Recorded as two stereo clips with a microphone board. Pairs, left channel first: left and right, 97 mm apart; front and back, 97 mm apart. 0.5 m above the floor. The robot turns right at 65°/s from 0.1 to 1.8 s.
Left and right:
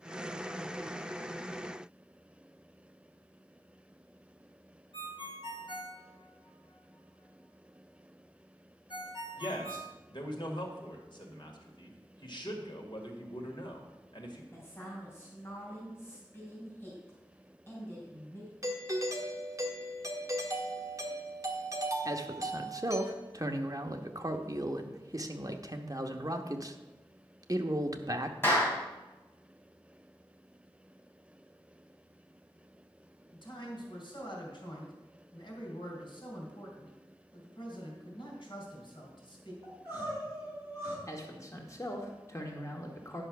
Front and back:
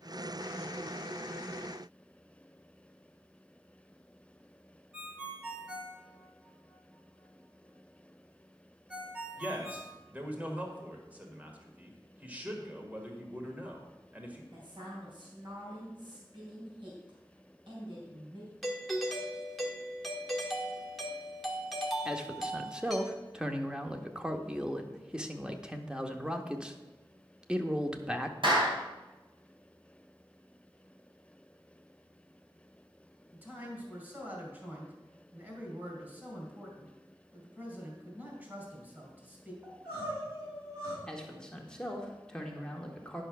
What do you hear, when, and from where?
4.9 s a ringtone: 100° left, 1.3 m
9.4 s a man speaking: 110° left, 1.8 m
14.5 s a woman speaking: 150° left, 3.5 m
18.6 s a doorbell: 90° right, 1.2 m
22.1 s a man speaking: 105° right, 0.8 m
28.4 s a clap: 155° left, 3 m
33.3 s a man speaking: 110° left, 3 m
39.6 s crying: 135° left, 4 m
41.1 s a man speaking: 75° left, 1.5 m